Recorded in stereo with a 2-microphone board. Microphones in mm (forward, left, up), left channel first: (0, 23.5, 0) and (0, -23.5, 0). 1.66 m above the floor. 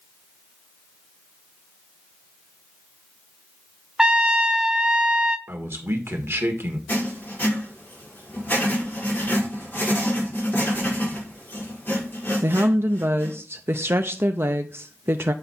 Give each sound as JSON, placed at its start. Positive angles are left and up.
{"t": 4.0, "sound": "a trumpet", "side_deg": -20, "distance_m": 0.8}
{"t": 5.5, "sound": "a man speaking", "side_deg": -65, "distance_m": 1.6}
{"t": 6.9, "sound": "writing", "side_deg": 40, "distance_m": 5.5}
{"t": 12.4, "sound": "a woman speaking", "side_deg": -60, "distance_m": 0.5}